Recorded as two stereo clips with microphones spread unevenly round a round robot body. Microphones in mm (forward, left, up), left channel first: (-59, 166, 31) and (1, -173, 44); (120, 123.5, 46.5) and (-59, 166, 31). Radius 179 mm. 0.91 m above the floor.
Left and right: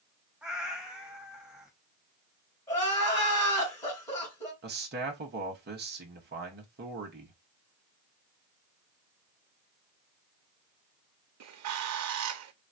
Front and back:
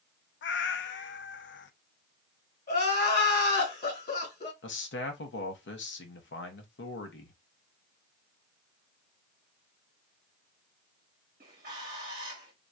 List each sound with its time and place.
0.4 s a cat meowing: 5° left, 0.5 m
2.7 s crying: 15° left, 3 m
4.6 s a man speaking: 20° right, 1.0 m
11.4 s a bird: 130° right, 0.6 m